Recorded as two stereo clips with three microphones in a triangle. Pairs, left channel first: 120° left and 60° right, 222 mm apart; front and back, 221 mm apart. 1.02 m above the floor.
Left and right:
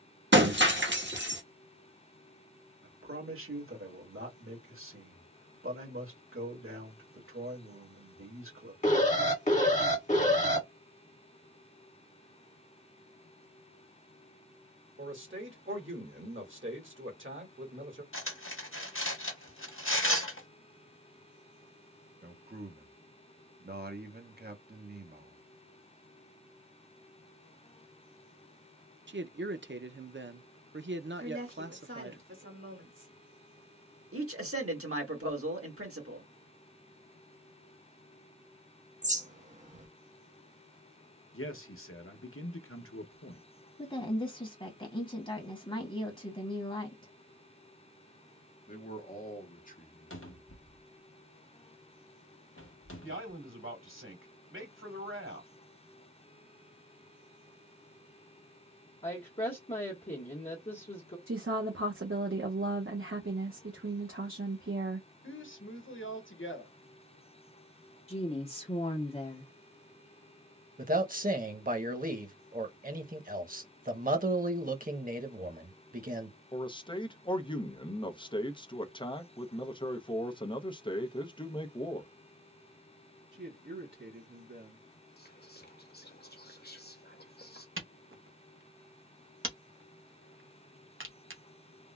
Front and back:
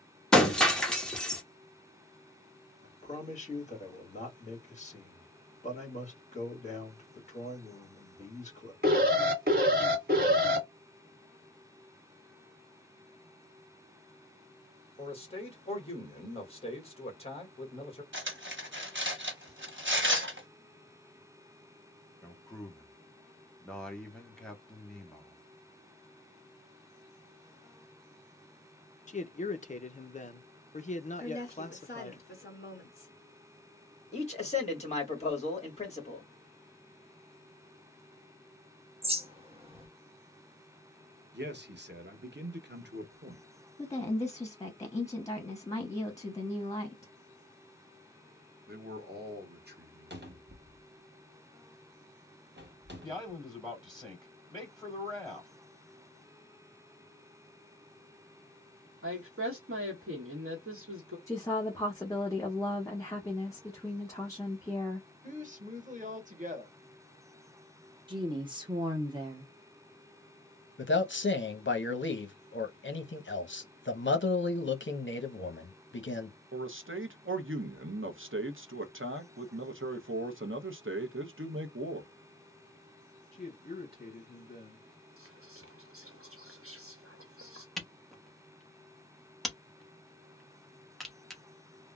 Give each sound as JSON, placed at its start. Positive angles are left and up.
{"t": 0.3, "sound": "breaking glass", "azimuth_deg": -85, "distance_m": 0.9}
{"t": 2.8, "sound": "a man speaking", "azimuth_deg": -55, "distance_m": 1.6}
{"t": 8.8, "sound": "an alarm", "azimuth_deg": 165, "distance_m": 1.6}
{"t": 15.0, "sound": "a man speaking", "azimuth_deg": -60, "distance_m": 1.5}
{"t": 18.1, "sound": "cutlery clinking", "azimuth_deg": 145, "distance_m": 1.0}
{"t": 22.2, "sound": "a man speaking", "azimuth_deg": -85, "distance_m": 1.0}
{"t": 29.1, "sound": "a man speaking", "azimuth_deg": -45, "distance_m": 0.5}
{"t": 31.2, "sound": "a woman speaking", "azimuth_deg": -40, "distance_m": 1.9}
{"t": 34.1, "sound": "a man speaking", "azimuth_deg": -60, "distance_m": 1.5}
{"t": 39.0, "sound": "a bird", "azimuth_deg": -120, "distance_m": 0.7}
{"t": 41.3, "sound": "a man speaking", "azimuth_deg": 140, "distance_m": 0.9}
{"t": 43.8, "sound": "a woman speaking", "azimuth_deg": 70, "distance_m": 0.9}
{"t": 48.7, "sound": "a man speaking", "azimuth_deg": 160, "distance_m": 1.1}
{"t": 50.1, "sound": "a cupboard door", "azimuth_deg": 140, "distance_m": 0.9}
{"t": 53.0, "sound": "a man speaking", "azimuth_deg": -75, "distance_m": 2.0}
{"t": 59.0, "sound": "a woman speaking", "azimuth_deg": 180, "distance_m": 1.0}
{"t": 61.3, "sound": "a woman speaking", "azimuth_deg": -75, "distance_m": 0.7}
{"t": 65.2, "sound": "a woman speaking", "azimuth_deg": 130, "distance_m": 1.0}
{"t": 68.1, "sound": "a woman speaking", "azimuth_deg": 140, "distance_m": 0.7}
{"t": 70.8, "sound": "a man speaking", "azimuth_deg": -15, "distance_m": 0.8}
{"t": 76.5, "sound": "a man speaking", "azimuth_deg": -170, "distance_m": 0.6}
{"t": 83.3, "sound": "a man speaking", "azimuth_deg": -35, "distance_m": 1.5}
{"t": 85.2, "sound": "whispering", "azimuth_deg": 165, "distance_m": 1.0}
{"t": 87.8, "sound": "a camera shutter", "azimuth_deg": -90, "distance_m": 0.8}